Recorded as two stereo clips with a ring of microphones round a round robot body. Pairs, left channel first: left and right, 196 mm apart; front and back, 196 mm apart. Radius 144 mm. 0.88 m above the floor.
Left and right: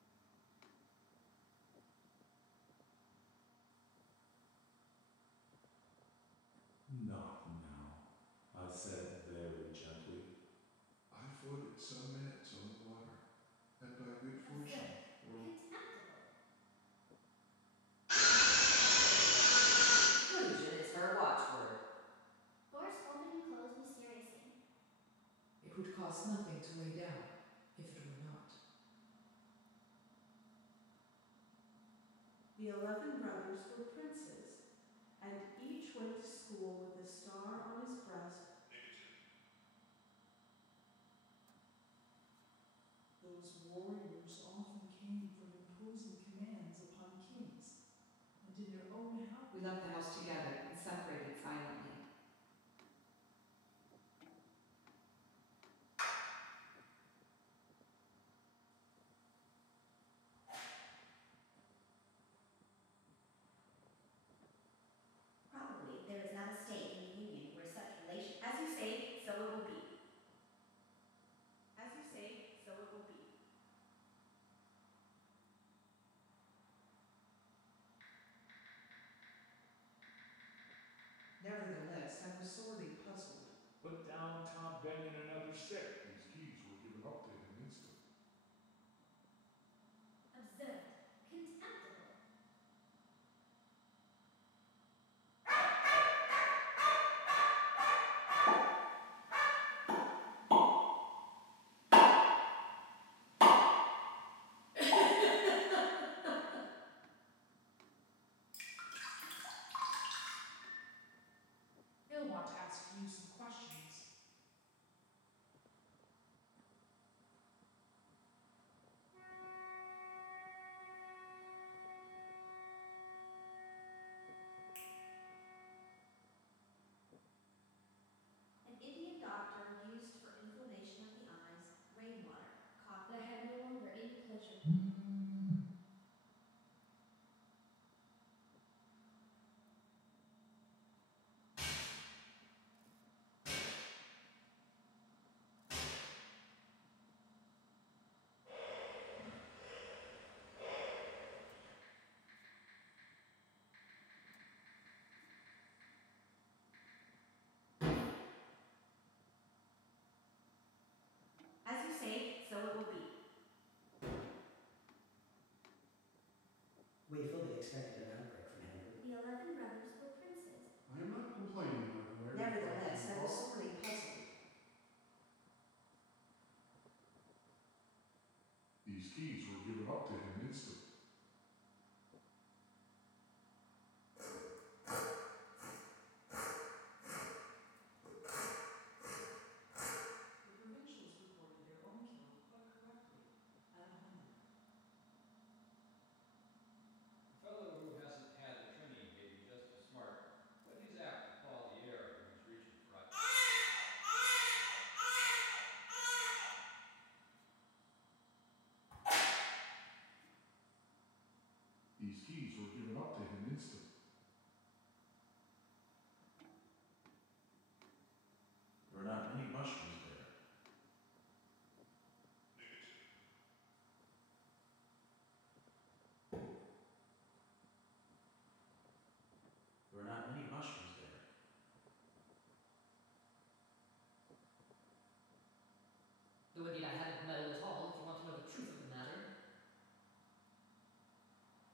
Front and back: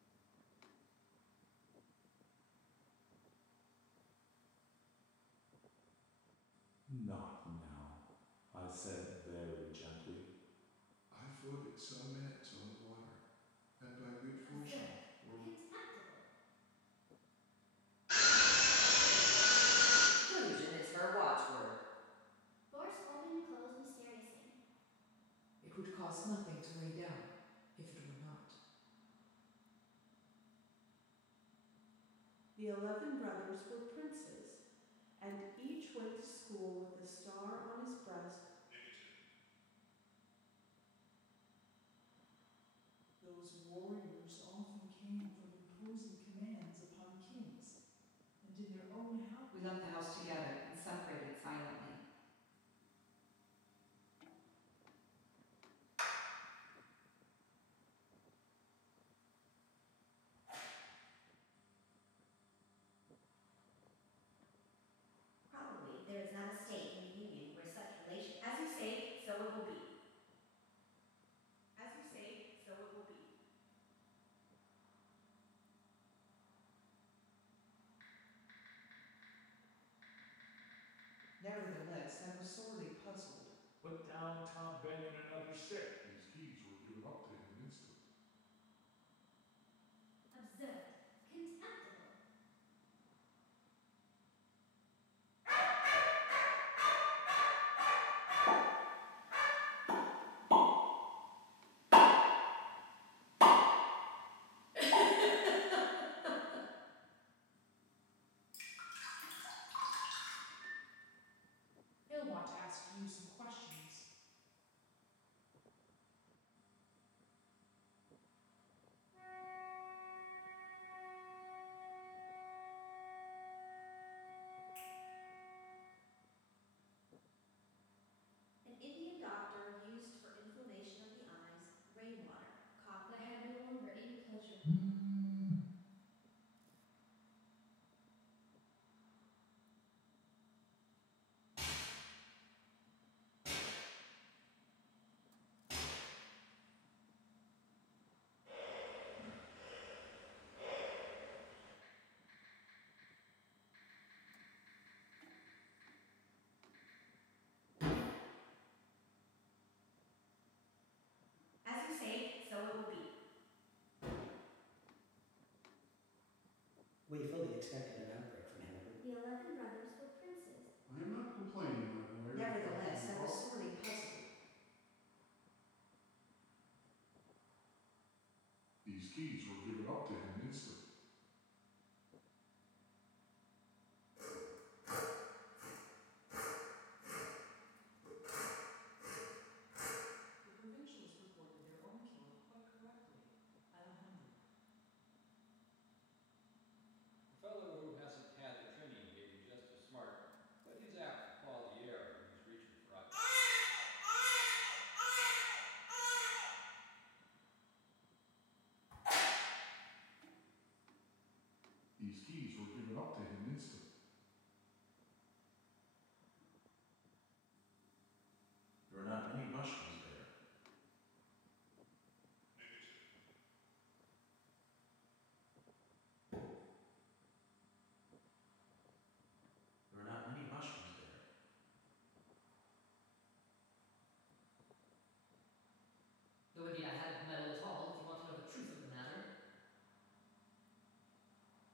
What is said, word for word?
Not now, I said very gently. I floated some minutes on the water, and by good fortune, or... Conclusion is her watchword. Doors open and close mysteriously. It would cost nothing to lay down, if it were not. The eleven brothers were princes, and each went to school with a star on his breast. Those warriors often came from imposing commands upon kings, and in their own house. We left the house together and separated silently. Probably there is not a state in the Union where such relation, as you say, so it will be. As you say, so it will be. Nevertheless, I was sorely puzzled. Put down Tom Benyon another stick. His keys were given up to him instantly. Absurd. Contemptible. Want to ask you some questions. An Indian doctor used for inflammation of the eyes, rainwater, cough. I have no longer any pleasure. As you say, so it will be. We fully expected an outbreak from Hannibal. The eleven brothers were princes. I am not complaining, my lord. Nevertheless, I was sorely puzzled. These keys were given up to him instantly. These keys were given up to him instantly. There are not many mushrooms there. There are not many mushrooms there. Though indeed I haven't meddled at all, if you want to know the truth of the matter.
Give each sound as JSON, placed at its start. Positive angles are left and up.
{"t": 6.9, "sound": "a man speaking", "azimuth_deg": 85, "distance_m": 0.5}
{"t": 11.1, "sound": "a man speaking", "azimuth_deg": -175, "distance_m": 1.0}
{"t": 14.4, "sound": "a woman speaking", "azimuth_deg": -60, "distance_m": 1.5}
{"t": 18.1, "sound": "a scream", "azimuth_deg": 35, "distance_m": 1.0}
{"t": 20.2, "sound": "a woman speaking", "azimuth_deg": 140, "distance_m": 0.8}
{"t": 22.7, "sound": "a woman speaking", "azimuth_deg": -60, "distance_m": 1.5}
{"t": 25.6, "sound": "a woman speaking", "azimuth_deg": -85, "distance_m": 0.6}
{"t": 32.6, "sound": "a woman speaking", "azimuth_deg": 140, "distance_m": 0.6}
{"t": 38.7, "sound": "a man speaking", "azimuth_deg": -80, "distance_m": 1.4}
{"t": 43.2, "sound": "a woman speaking", "azimuth_deg": -75, "distance_m": 1.3}
{"t": 49.5, "sound": "a woman speaking", "azimuth_deg": -140, "distance_m": 0.9}
{"t": 56.0, "sound": "a clap", "azimuth_deg": 125, "distance_m": 0.7}
{"t": 60.3, "sound": "a crack", "azimuth_deg": -160, "distance_m": 1.1}
{"t": 65.5, "sound": "a woman speaking", "azimuth_deg": -155, "distance_m": 0.6}
{"t": 68.4, "sound": "a woman speaking", "azimuth_deg": -10, "distance_m": 1.2}
{"t": 71.8, "sound": "a woman speaking", "azimuth_deg": 25, "distance_m": 1.1}
{"t": 78.0, "sound": "typing on a keyboard", "azimuth_deg": 70, "distance_m": 0.8}
{"t": 81.4, "sound": "a woman speaking", "azimuth_deg": 60, "distance_m": 0.8}
{"t": 83.8, "sound": "a man speaking", "azimuth_deg": -115, "distance_m": 1.3}
{"t": 86.0, "sound": "a man speaking", "azimuth_deg": -40, "distance_m": 0.8}
{"t": 90.3, "sound": "a woman speaking", "azimuth_deg": -70, "distance_m": 0.9}
{"t": 95.5, "sound": "a dog barking", "azimuth_deg": 20, "distance_m": 0.7}
{"t": 98.5, "sound": "a pop", "azimuth_deg": -130, "distance_m": 0.9}
{"t": 104.8, "sound": "a giggle", "azimuth_deg": 85, "distance_m": 0.9}
{"t": 108.5, "sound": "dripping", "azimuth_deg": -5, "distance_m": 0.6}
{"t": 110.5, "sound": "a microwave", "azimuth_deg": 165, "distance_m": 0.5}
{"t": 112.1, "sound": "a woman speaking", "azimuth_deg": 55, "distance_m": 0.8}
{"t": 113.7, "sound": "a finger snap", "azimuth_deg": -120, "distance_m": 1.0}
{"t": 119.1, "sound": "a flute", "azimuth_deg": -70, "distance_m": 1.5}
{"t": 124.8, "sound": "a finger snap", "azimuth_deg": -95, "distance_m": 0.6}
{"t": 128.7, "sound": "a woman speaking", "azimuth_deg": 145, "distance_m": 0.9}
{"t": 133.1, "sound": "a woman speaking", "azimuth_deg": -45, "distance_m": 0.7}
{"t": 134.6, "sound": "a phone buzzing", "azimuth_deg": -95, "distance_m": 0.6}
{"t": 141.6, "sound": "a rattle", "azimuth_deg": 120, "distance_m": 1.1}
{"t": 148.4, "sound": "breathing", "azimuth_deg": -170, "distance_m": 1.0}
{"t": 151.8, "sound": "typing on a keyboard", "azimuth_deg": -120, "distance_m": 0.6}
{"t": 157.8, "sound": "a thud", "azimuth_deg": -165, "distance_m": 0.5}
{"t": 161.7, "sound": "a woman speaking", "azimuth_deg": -150, "distance_m": 0.7}
{"t": 164.0, "sound": "a gunshot", "azimuth_deg": -55, "distance_m": 0.8}
{"t": 167.1, "sound": "a man speaking", "azimuth_deg": 125, "distance_m": 0.7}
{"t": 169.0, "sound": "a woman speaking", "azimuth_deg": -95, "distance_m": 0.6}
{"t": 170.9, "sound": "a man speaking", "azimuth_deg": -90, "distance_m": 0.8}
{"t": 172.3, "sound": "a woman speaking", "azimuth_deg": -15, "distance_m": 1.1}
{"t": 173.8, "sound": "a finger snap", "azimuth_deg": -65, "distance_m": 1.5}
{"t": 178.8, "sound": "a man speaking", "azimuth_deg": -160, "distance_m": 1.4}
{"t": 184.2, "sound": "sawing", "azimuth_deg": 10, "distance_m": 0.6}
{"t": 190.4, "sound": "a woman speaking", "azimuth_deg": 115, "distance_m": 1.1}
{"t": 197.3, "sound": "a man speaking", "azimuth_deg": 130, "distance_m": 0.7}
{"t": 203.1, "sound": "a baby crying", "azimuth_deg": 75, "distance_m": 0.7}
{"t": 208.9, "sound": "a crack", "azimuth_deg": 30, "distance_m": 0.7}
{"t": 212.0, "sound": "a man speaking", "azimuth_deg": -145, "distance_m": 1.5}
{"t": 218.9, "sound": "a man speaking", "azimuth_deg": 150, "distance_m": 1.0}
{"t": 222.5, "sound": "a man speaking", "azimuth_deg": -140, "distance_m": 0.6}
{"t": 226.3, "sound": "a thud", "azimuth_deg": -165, "distance_m": 1.0}
{"t": 229.9, "sound": "a man speaking", "azimuth_deg": -170, "distance_m": 0.8}
{"t": 236.5, "sound": "a man speaking", "azimuth_deg": -40, "distance_m": 0.9}